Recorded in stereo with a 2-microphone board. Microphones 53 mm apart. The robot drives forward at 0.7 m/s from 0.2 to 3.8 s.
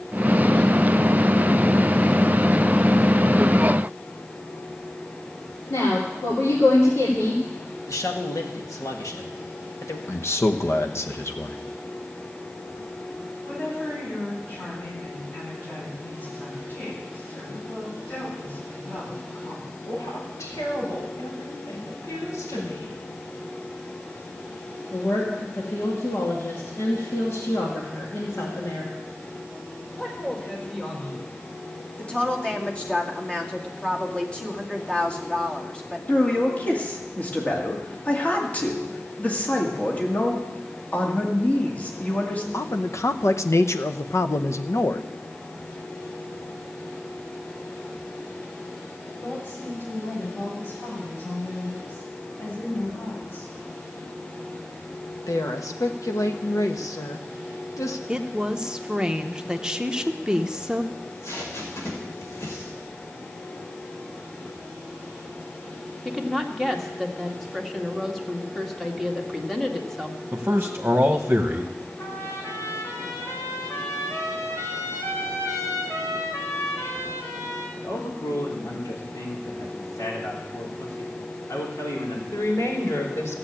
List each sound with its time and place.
5.7 s a woman speaking: 75° left (ahead or behind), 3 m
7.9 s a man speaking: 75° left (ahead or behind), 2 m
10.1 s a man speaking: 50° left (ahead or behind), 1.1 m
13.4 s a woman speaking: 35° left (ahead or behind), 10 m
19.9 s a woman speaking: 85° left, 6 m
24.9 s a woman speaking: 60° left (ahead or behind), 2.5 m
30.0 s a man speaking: 15° left (ahead or behind), 5 m
32.0 s a woman speaking: 20° left (ahead or behind), 2.5 m
36.1 s a man speaking: 30° left (ahead or behind), 2 m
42.5 s a man speaking: 60° left (ahead or behind), 0.8 m
49.2 s a woman speaking: 45° left (ahead or behind), 8 m
55.3 s a woman speaking: 80° left, 1.4 m
58.1 s a woman speaking: 15° right (ahead or behind), 1.0 m
60.9 s tape being pulled: 60° left (ahead or behind), 5 m
66.0 s a woman speaking: 5° left (ahead or behind), 1.7 m
70.3 s a man speaking: 40° right (ahead or behind), 1.1 m
72.0 s a trumpet: 70° left (ahead or behind), 5 m
77.8 s a man speaking: 85° left, 4 m
82.3 s a woman speaking: 60° left (ahead or behind), 4 m